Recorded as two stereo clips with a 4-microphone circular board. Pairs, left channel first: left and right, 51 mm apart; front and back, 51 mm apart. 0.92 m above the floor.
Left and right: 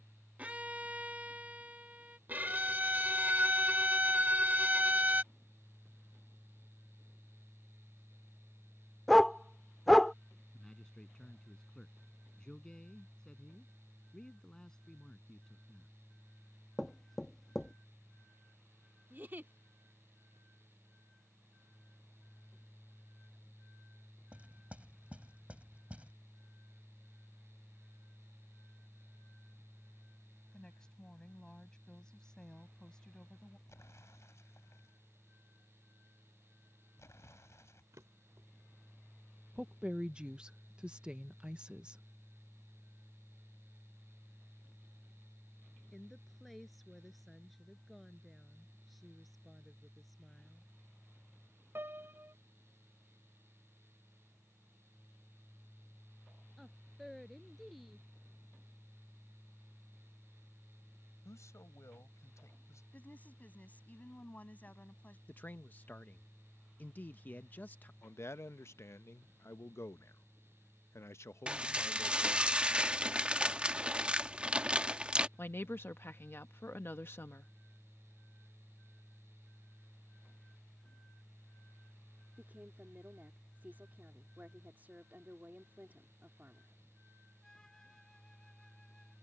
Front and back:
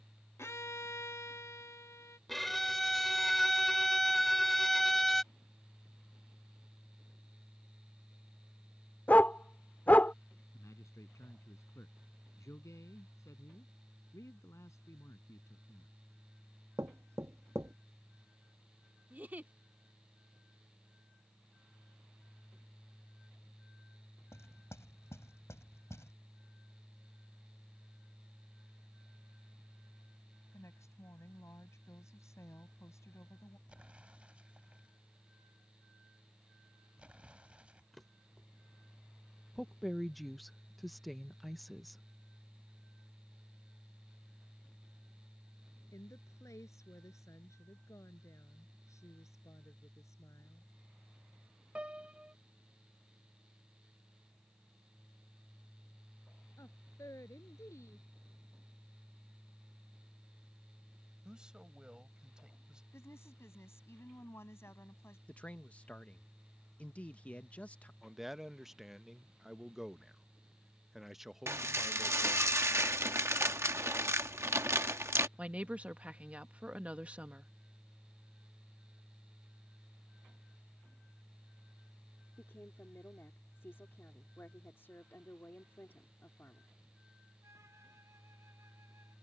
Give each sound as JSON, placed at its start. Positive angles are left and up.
{"t": 0.4, "sound": "a violin", "azimuth_deg": -25}
{"t": 2.3, "sound": "a violin", "azimuth_deg": -85}
{"t": 9.1, "sound": "a dog barking", "azimuth_deg": 5}
{"t": 10.5, "sound": "a man speaking", "azimuth_deg": 15}
{"t": 16.8, "sound": "knocking", "azimuth_deg": 175}
{"t": 19.1, "sound": "a giggle", "azimuth_deg": -135}
{"t": 24.3, "sound": "knocking", "azimuth_deg": -25}
{"t": 30.5, "sound": "a woman speaking", "azimuth_deg": 15}
{"t": 33.7, "sound": "an explosion", "azimuth_deg": 115}
{"t": 37.9, "sound": "a drawer", "azimuth_deg": -90}
{"t": 39.5, "sound": "a woman speaking", "azimuth_deg": -90}
{"t": 45.9, "sound": "a woman speaking", "azimuth_deg": 0}
{"t": 51.8, "sound": "a piano", "azimuth_deg": -120}
{"t": 56.6, "sound": "a woman speaking", "azimuth_deg": 0}
{"t": 61.2, "sound": "a man speaking", "azimuth_deg": 105}
{"t": 62.9, "sound": "a woman speaking", "azimuth_deg": 30}
{"t": 65.3, "sound": "a man speaking", "azimuth_deg": 50}
{"t": 68.0, "sound": "a man speaking", "azimuth_deg": 95}
{"t": 71.5, "sound": "dishes clattering", "azimuth_deg": -160}
{"t": 75.4, "sound": "a woman speaking", "azimuth_deg": 120}
{"t": 82.4, "sound": "a woman speaking", "azimuth_deg": -40}
{"t": 87.4, "sound": "a flute", "azimuth_deg": 170}